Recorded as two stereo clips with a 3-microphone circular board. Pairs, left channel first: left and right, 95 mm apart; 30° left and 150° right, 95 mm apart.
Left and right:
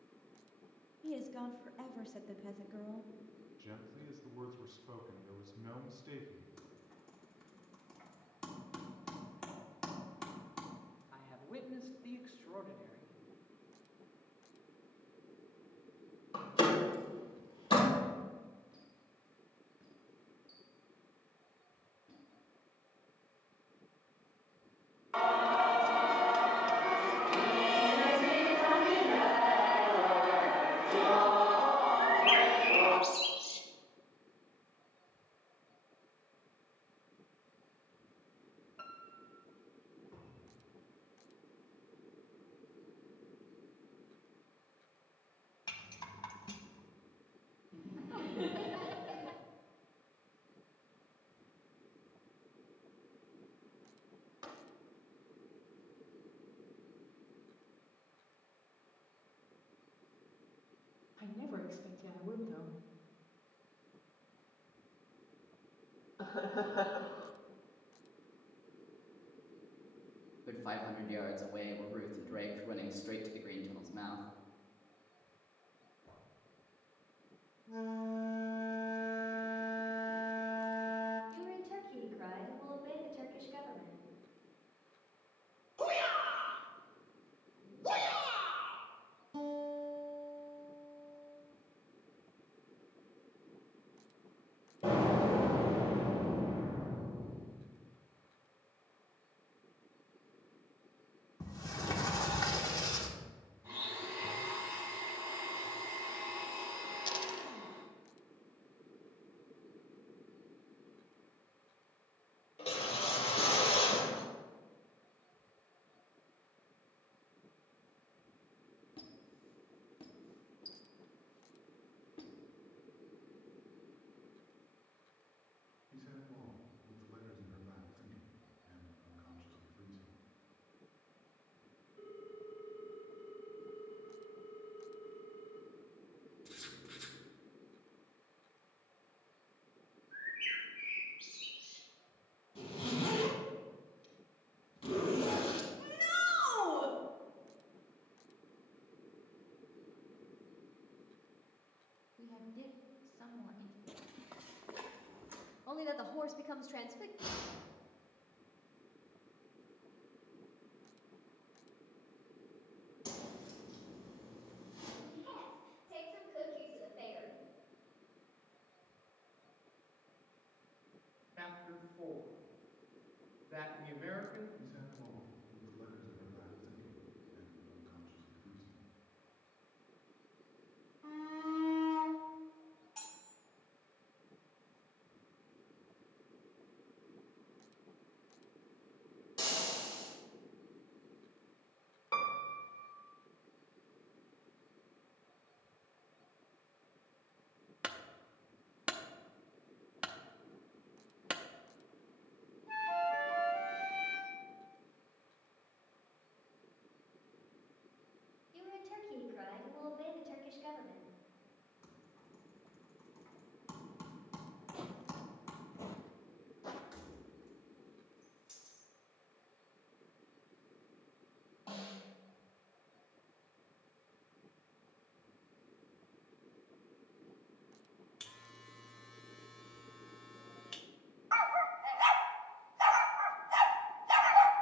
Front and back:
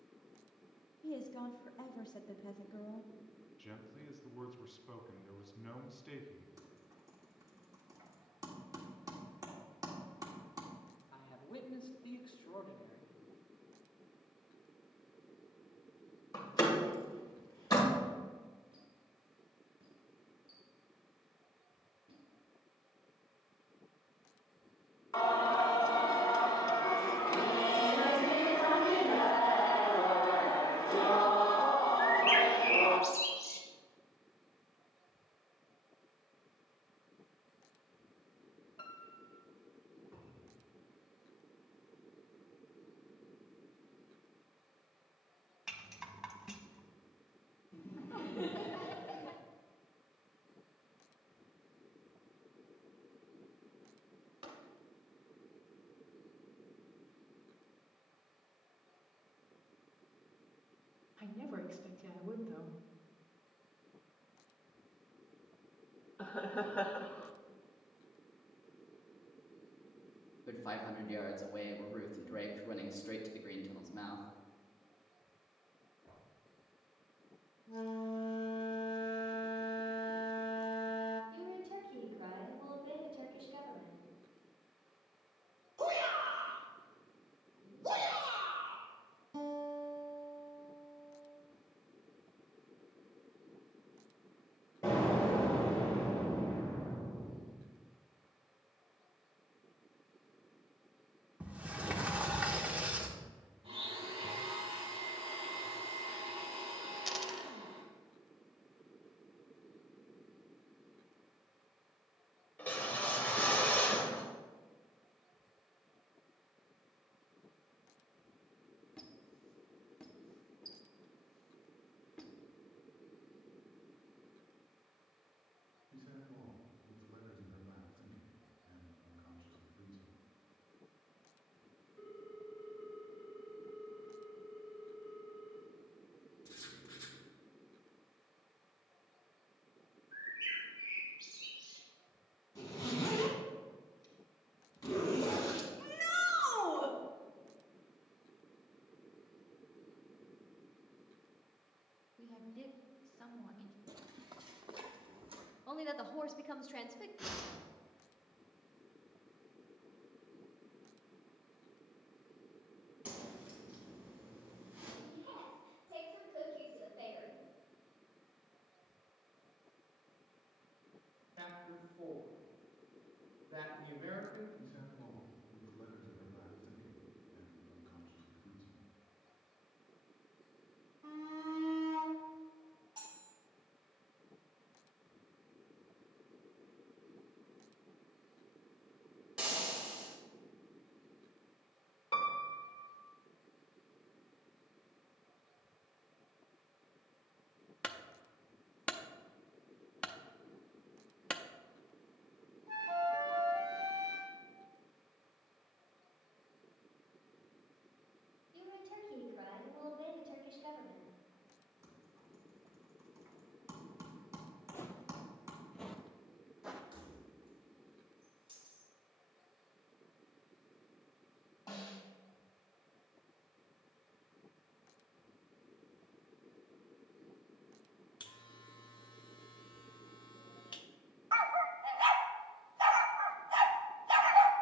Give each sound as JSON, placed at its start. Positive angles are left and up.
{"t": 1.0, "sound": "a woman speaking", "azimuth_deg": 5, "distance_m": 0.8}
{"t": 3.6, "sound": "a man speaking", "azimuth_deg": -60, "distance_m": 1.0}
{"t": 6.6, "sound": "typing on a keyboard", "azimuth_deg": 170, "distance_m": 1.5}
{"t": 11.1, "sound": "a man speaking", "azimuth_deg": 20, "distance_m": 1.0}
{"t": 16.3, "sound": "a door slam", "azimuth_deg": 75, "distance_m": 2.0}
{"t": 18.7, "sound": "a squeak", "azimuth_deg": -165, "distance_m": 2.5}
{"t": 25.1, "sound": "singing", "azimuth_deg": -10, "distance_m": 1.7}
{"t": 32.0, "sound": "a bird", "azimuth_deg": 90, "distance_m": 1.0}
{"t": 38.8, "sound": "a piano", "azimuth_deg": 15, "distance_m": 1.0}
{"t": 40.1, "sound": "a cupboard door", "azimuth_deg": 145, "distance_m": 2.5}
{"t": 45.7, "sound": "a rattle", "azimuth_deg": 125, "distance_m": 1.0}
{"t": 47.7, "sound": "laughter", "azimuth_deg": -25, "distance_m": 0.8}
{"t": 54.4, "sound": "tapping", "azimuth_deg": -140, "distance_m": 1.7}
{"t": 61.2, "sound": "a woman speaking", "azimuth_deg": 130, "distance_m": 1.5}
{"t": 66.2, "sound": "laughter", "azimuth_deg": 100, "distance_m": 0.6}
{"t": 70.5, "sound": "a man speaking", "azimuth_deg": 60, "distance_m": 1.4}
{"t": 76.1, "sound": "writing", "azimuth_deg": 140, "distance_m": 4.0}
{"t": 77.7, "sound": "a flute", "azimuth_deg": 40, "distance_m": 0.9}
{"t": 81.3, "sound": "a woman speaking", "azimuth_deg": -165, "distance_m": 4.0}
{"t": 85.8, "sound": "a shout", "azimuth_deg": 170, "distance_m": 2.5}
{"t": 89.3, "sound": "a guitar", "azimuth_deg": -115, "distance_m": 1.0}
{"t": 94.8, "sound": "an explosion", "azimuth_deg": 90, "distance_m": 4.5}
{"t": 101.4, "sound": "a sliding door", "azimuth_deg": 140, "distance_m": 0.9}
{"t": 103.6, "sound": "a blender", "azimuth_deg": -155, "distance_m": 3.0}
{"t": 107.1, "sound": "a dropped coin", "azimuth_deg": 120, "distance_m": 0.6}
{"t": 112.6, "sound": "a whoosh", "azimuth_deg": 100, "distance_m": 0.9}
{"t": 119.0, "sound": "a squeak", "azimuth_deg": 115, "distance_m": 0.8}
{"t": 125.9, "sound": "a man speaking", "azimuth_deg": -170, "distance_m": 2.5}
{"t": 132.0, "sound": "a ringtone", "azimuth_deg": 100, "distance_m": 3.0}
{"t": 136.4, "sound": "writing", "azimuth_deg": 0, "distance_m": 1.8}
{"t": 140.1, "sound": "a bird", "azimuth_deg": 165, "distance_m": 2.5}
{"t": 142.6, "sound": "a zipper", "azimuth_deg": 80, "distance_m": 2.5}
{"t": 145.8, "sound": "a shout", "azimuth_deg": 80, "distance_m": 1.7}
{"t": 152.2, "sound": "a woman speaking", "azimuth_deg": 110, "distance_m": 1.3}
{"t": 153.9, "sound": "footsteps", "azimuth_deg": -175, "distance_m": 0.8}
{"t": 155.7, "sound": "a woman speaking", "azimuth_deg": 105, "distance_m": 0.6}
{"t": 157.2, "sound": "a whoosh", "azimuth_deg": 120, "distance_m": 1.9}
{"t": 163.1, "sound": "a whoosh", "azimuth_deg": 135, "distance_m": 2.5}
{"t": 165.0, "sound": "a woman speaking", "azimuth_deg": 165, "distance_m": 3.5}
{"t": 171.4, "sound": "a man speaking", "azimuth_deg": -160, "distance_m": 3.0}
{"t": 174.6, "sound": "a man speaking", "azimuth_deg": 70, "distance_m": 2.5}
{"t": 181.0, "sound": "a shout", "azimuth_deg": 160, "distance_m": 3.5}
{"t": 183.0, "sound": "cutlery clinking", "azimuth_deg": 175, "distance_m": 2.0}
{"t": 189.4, "sound": "frying", "azimuth_deg": 130, "distance_m": 2.5}
{"t": 192.1, "sound": "a piano", "azimuth_deg": 50, "distance_m": 1.1}
{"t": 197.8, "sound": "a clunk", "azimuth_deg": -35, "distance_m": 0.5}
{"t": 202.7, "sound": "a flute", "azimuth_deg": -175, "distance_m": 1.6}
{"t": 208.5, "sound": "a woman speaking", "azimuth_deg": 180, "distance_m": 4.0}
{"t": 211.8, "sound": "typing on a keyboard", "azimuth_deg": 150, "distance_m": 1.8}
{"t": 214.7, "sound": "footsteps", "azimuth_deg": -15, "distance_m": 0.8}
{"t": 216.9, "sound": "keys jangling", "azimuth_deg": -175, "distance_m": 2.5}
{"t": 221.7, "sound": "a snare drum", "azimuth_deg": 80, "distance_m": 3.5}
{"t": 228.2, "sound": "a buzzer", "azimuth_deg": 5, "distance_m": 0.5}
{"t": 231.3, "sound": "a dog barking", "azimuth_deg": -130, "distance_m": 0.6}